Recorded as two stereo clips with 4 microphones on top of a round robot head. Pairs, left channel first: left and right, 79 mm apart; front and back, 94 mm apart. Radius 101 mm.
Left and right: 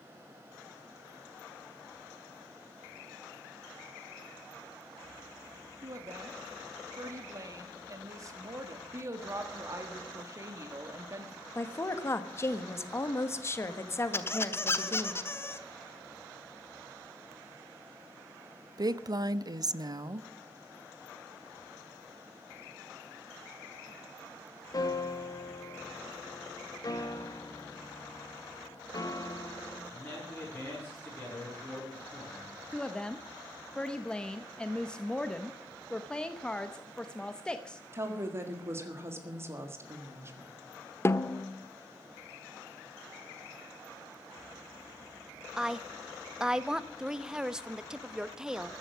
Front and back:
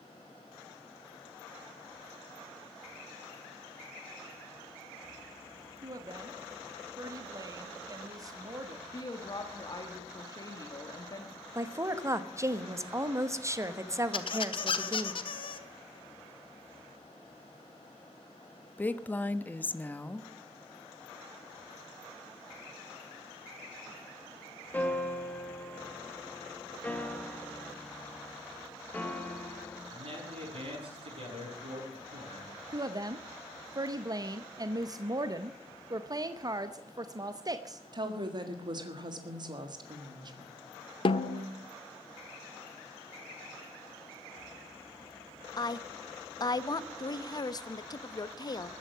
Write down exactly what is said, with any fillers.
Two of them, Shirley Blaine and Miss Morgan, Theo dropped her ivory crochet needle and then... By four o'clock, Jane was almost sure that several pairs were beginning. Big blind is now... Two of them, Ferdy Blaine and Moose Morden, were playing cards for small stakes. Tell her that it was her husband's last arrangement. I... I want three hairs from the tip of your tail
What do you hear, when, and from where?
5.8 s a woman speaking: 135° right, 1.8 m
8.9 s a woman speaking: 45° right, 1.6 m
11.6 s a woman speaking: 135° left, 1.4 m
14.1 s a squeak: 30° left, 1.4 m
18.8 s a woman speaking: 70° right, 0.8 m
24.7 s a piano: 70° left, 1.8 m
29.9 s a man speaking: 165° left, 8 m
32.7 s a woman speaking: 165° left, 0.9 m
37.9 s a woman speaking: 145° right, 2.0 m
41.0 s a snare drum: 30° left, 0.8 m
45.6 s a woman speaking: 10° right, 1.0 m